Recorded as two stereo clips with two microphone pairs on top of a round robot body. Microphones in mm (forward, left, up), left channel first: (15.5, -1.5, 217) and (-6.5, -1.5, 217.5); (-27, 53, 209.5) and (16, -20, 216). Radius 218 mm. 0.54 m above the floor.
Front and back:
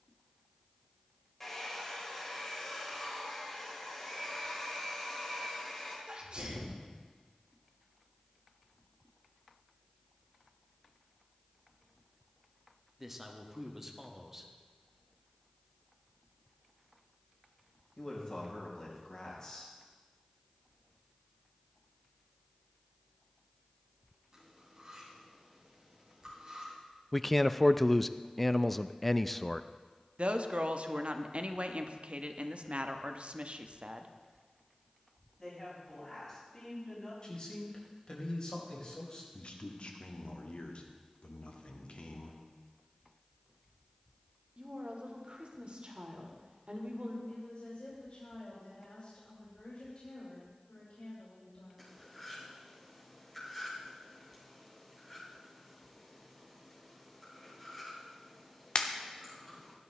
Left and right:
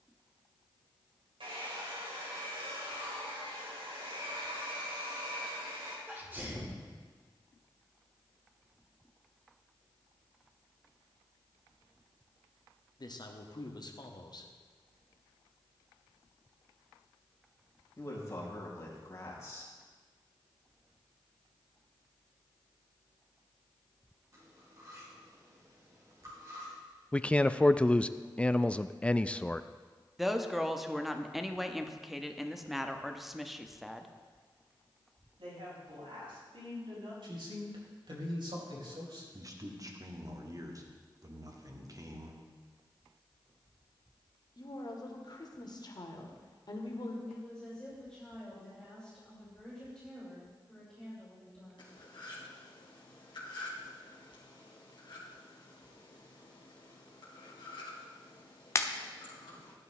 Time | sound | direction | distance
1.4 | a hair dryer | 65° right | 3 m
6.1 | a sneeze | 125° right | 3.5 m
13.0 | a man speaking | 115° left | 1.8 m
18.0 | a man speaking | 70° left | 4 m
24.3 | cutlery clinking | 110° right | 3.5 m
27.1 | a man speaking | 80° left | 0.7 m
30.2 | a woman speaking | 150° right | 1.1 m
35.4 | a woman speaking | 60° right | 6 m
37.2 | a man speaking | 40° right | 3.5 m
39.3 | a man speaking | 15° right | 1.8 m
44.6 | a woman speaking | 155° left | 2 m
47.3 | a woman speaking | 40° left | 5.5 m
51.8 | cutlery clinking | 90° left | 3.5 m
58.8 | a pop | 60° left | 0.7 m